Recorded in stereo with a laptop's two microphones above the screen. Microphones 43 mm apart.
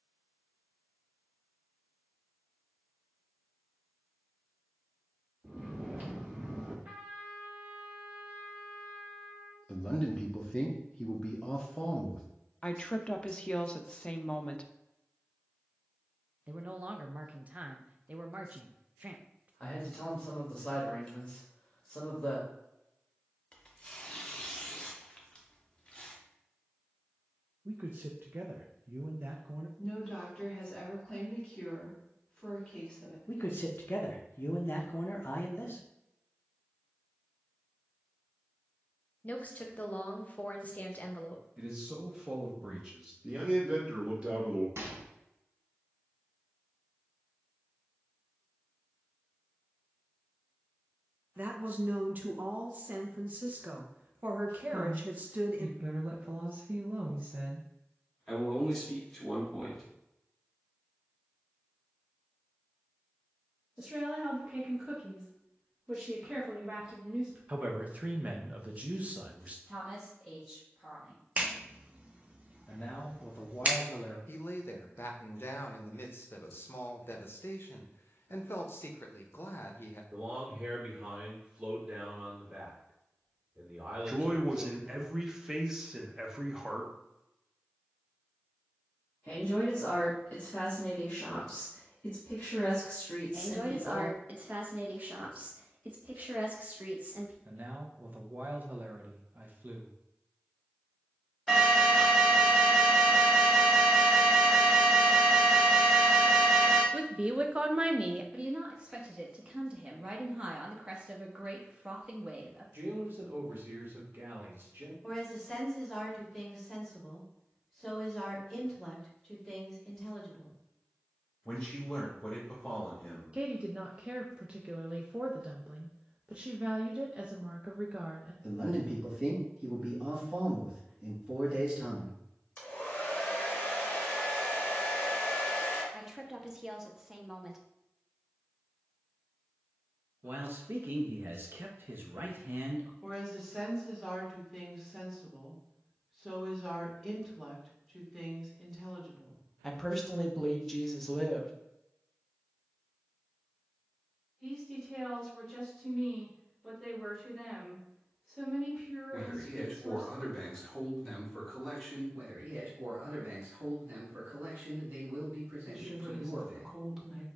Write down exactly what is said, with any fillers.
The London people think he will be off Falmouth. I tripped up his heels at the same moment. They were no longer marking time. They were marching. Tramp. I had to tell him some of the side arrangements. Some of the... We could sit together, you in that corner. No doctor has ever claimed a cure for a case of it. We could sit together, you in that corner, I in this. Noakes took the long, foreign-stamped envelope. It is so full of breaches. The young inventor looked out a little... That was known to all San Francisco, for her carriage huh. had stood in... You'd better let philosophy alone, he said. I will only speak to one point. Estrella held the cake and cookies, which she had carefully wrapped in a newspaper. However, three men of the Jews' side were... Thomas H. Parling. And now, with a wild hilarity... He lay there, battened down in the midst of a small devastation, and felt secretly glad he had... The long hair behind flowed down on the back, and the eyelids... Joy was in every face, in every heart. I enjoyed its art, its fascinating shops, its picturesque streets I enjoyed and its art, its fascinating shops, its picturesque streets and... And now, with a wild hilarity, I flew. With Bewick on my knee. But he had not expected it to come to him riding high on the crest of a great frothing wave of... Jailers and overseers of galleys, gen... For as the senses are to things sensible, so is our intellect to things intelligible. When she learnt what had befallen him... Katie did not care particularly for the dumpling, but she valued it as a mark of regard. The London people think he will be off Falmouth in four days' time. I tripped up his heels at the same moment. While speaking, he has kept his right hand... For as the senses are to things sensible, so is our intellect to things intelligible. I personally believe Jesus lived. These details were just to me what they were to them. So many pure Whether it or other banks hold them for collection, whether it or other banks hold them for collection, they will be presented Tuesday. For cold night.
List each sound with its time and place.
5.4 s snoring: 30° right (ahead or behind), 2.5 m
6.8 s a trumpet: 40° right (ahead or behind), 1.7 m
9.7 s a man speaking: 20° left (ahead or behind), 0.6 m
12.6 s a woman speaking: 25° left (ahead or behind), 0.6 m
16.5 s a man speaking: 30° right (ahead or behind), 0.5 m
19.6 s a man speaking: 25° left (ahead or behind), 1.2 m
23.5 s tearing paper: 25° left (ahead or behind), 0.7 m
27.6 s a man speaking: 50° right (ahead or behind), 0.5 m
29.8 s a woman speaking: 20° left (ahead or behind), 1.8 m
33.3 s a man speaking: 55° left (ahead or behind), 0.5 m
39.2 s a woman speaking: 35° left (ahead or behind), 0.8 m
41.6 s a man speaking: 15° right (ahead or behind), 1.0 m
43.2 s a man speaking: 25° right (ahead or behind), 1.1 m
44.8 s a microwave: 75° right (ahead or behind), 0.9 m
51.4 s a woman speaking: 40° right (ahead or behind), 0.8 m
54.7 s a woman speaking: 40° right (ahead or behind), 0.6 m
58.3 s a man speaking: 5° left (ahead or behind), 1.5 m
63.8 s a woman speaking: 15° right (ahead or behind), 0.8 m
67.5 s a man speaking: 35° right (ahead or behind), 0.6 m
69.7 s a woman speaking: 15° right (ahead or behind), 1.5 m
71.4 s a clap: 30° right (ahead or behind), 0.8 m
72.7 s a man speaking: 40° left (ahead or behind), 0.6 m
74.3 s a man speaking: 60° left (ahead or behind), 0.6 m
80.1 s a man speaking: 20° right (ahead or behind), 2.5 m
84.1 s a man speaking: 10° right (ahead or behind), 0.9 m
89.3 s a woman speaking: 35° left (ahead or behind), 1.2 m
93.3 s a woman speaking: 35° right (ahead or behind), 1.1 m
97.5 s a man speaking: 40° right (ahead or behind), 0.7 m
101.5 s an alarm: 5° left (ahead or behind), 1.5 m
106.9 s a woman speaking: 20° right (ahead or behind), 0.6 m
108.3 s a woman speaking: 25° right (ahead or behind), 1.2 m
112.7 s a man speaking: 50° right (ahead or behind), 1.4 m
115.0 s a woman speaking: 5° left (ahead or behind), 2.0 m
121.5 s a man speaking: 25° left (ahead or behind), 1.1 m
123.3 s a woman speaking: 25° right (ahead or behind), 0.5 m
128.4 s a man speaking: 20° right (ahead or behind), 1.4 m
132.6 s a hair dryer: 40° left (ahead or behind), 0.9 m
135.9 s a woman speaking: 10° right (ahead or behind), 1.0 m
140.2 s a man speaking: 50° right (ahead or behind), 0.9 m
143.0 s a woman speaking: centre (ahead or behind), 1.9 m
149.6 s a woman speaking: 5° left (ahead or behind), 0.6 m
154.4 s a woman speaking: centre (ahead or behind), 1.8 m
159.1 s a man speaking: 5° left (ahead or behind), 1.3 m
162.1 s a man speaking: 50° right (ahead or behind), 1.2 m
165.7 s a woman speaking: 5° right (ahead or behind), 1.5 m